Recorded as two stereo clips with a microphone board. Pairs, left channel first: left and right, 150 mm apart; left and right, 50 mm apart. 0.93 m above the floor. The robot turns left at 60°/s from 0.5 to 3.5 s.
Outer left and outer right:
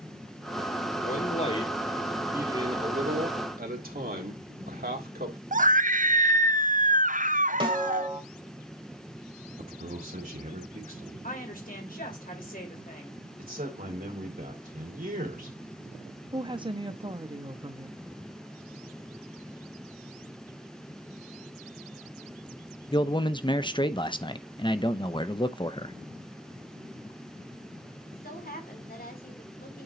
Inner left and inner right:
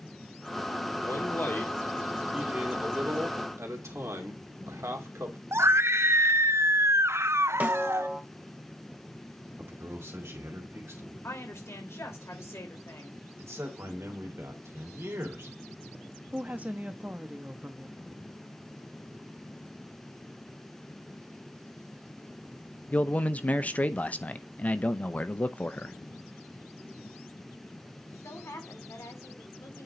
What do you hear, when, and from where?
1.0 s a man speaking: 70° left, 2.5 m; by 5.4 s 85° right, 2.5 m
5.5 s a scream: 60° right (ahead or behind), 0.5 m
7.6 s a snare drum: 35° right (ahead or behind), 1.8 m
9.6 s a man speaking: 65° right (ahead or behind), 2 m
11.2 s a woman speaking: 70° left (ahead or behind), 3 m
13.4 s a man speaking: 65° right (ahead or behind), 3 m
16.3 s a woman speaking: 30° right (ahead or behind), 1.1 m
22.9 s a man speaking: 30° left (ahead or behind), 0.6 m
28.1 s a woman speaking: 80° left, 2.5 m